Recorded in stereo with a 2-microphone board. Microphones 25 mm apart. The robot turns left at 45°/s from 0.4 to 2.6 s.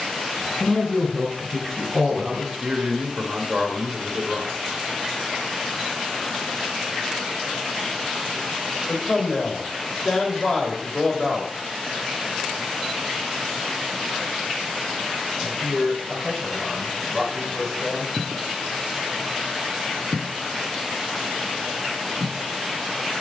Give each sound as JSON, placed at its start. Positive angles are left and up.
{"t": 0.6, "sound": "a woman speaking", "azimuth_deg": 40, "distance_m": 1.5}
{"t": 2.5, "sound": "a man speaking", "side_deg": -30, "distance_m": 0.9}
{"t": 8.9, "sound": "a man speaking", "side_deg": 30, "distance_m": 1.4}
{"t": 15.4, "sound": "a man speaking", "side_deg": 5, "distance_m": 3.0}
{"t": 18.2, "sound": "footsteps", "side_deg": -50, "distance_m": 0.7}